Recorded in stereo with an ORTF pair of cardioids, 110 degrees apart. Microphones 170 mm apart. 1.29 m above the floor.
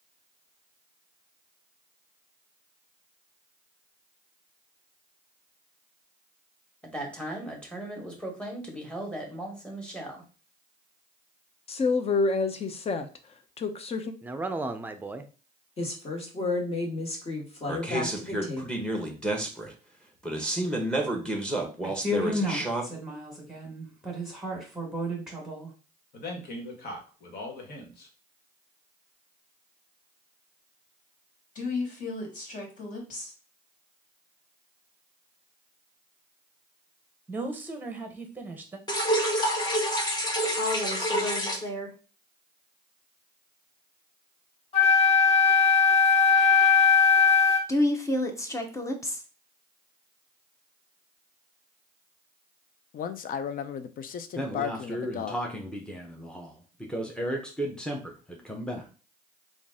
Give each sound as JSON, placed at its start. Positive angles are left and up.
{"t": 6.8, "sound": "a man speaking", "azimuth_deg": 5, "distance_m": 1.5}
{"t": 11.7, "sound": "a woman speaking", "azimuth_deg": 35, "distance_m": 0.6}
{"t": 14.2, "sound": "a man speaking", "azimuth_deg": -10, "distance_m": 0.6}
{"t": 15.8, "sound": "a woman speaking", "azimuth_deg": 35, "distance_m": 1.7}
{"t": 17.7, "sound": "a man speaking", "azimuth_deg": 5, "distance_m": 1.1}
{"t": 21.8, "sound": "a woman speaking", "azimuth_deg": -5, "distance_m": 1.6}
{"t": 26.1, "sound": "a man speaking", "azimuth_deg": 65, "distance_m": 1.6}
{"t": 31.6, "sound": "a woman speaking", "azimuth_deg": 50, "distance_m": 2.0}
{"t": 37.3, "sound": "a woman speaking", "azimuth_deg": -10, "distance_m": 0.9}
{"t": 38.9, "sound": "dripping", "azimuth_deg": 25, "distance_m": 1.2}
{"t": 40.6, "sound": "a woman speaking", "azimuth_deg": 20, "distance_m": 1.6}
{"t": 44.7, "sound": "a flute", "azimuth_deg": 35, "distance_m": 1.6}
{"t": 47.7, "sound": "a woman speaking", "azimuth_deg": 15, "distance_m": 0.9}
{"t": 52.9, "sound": "a man speaking", "azimuth_deg": 55, "distance_m": 0.6}
{"t": 54.4, "sound": "a man speaking", "azimuth_deg": 5, "distance_m": 0.8}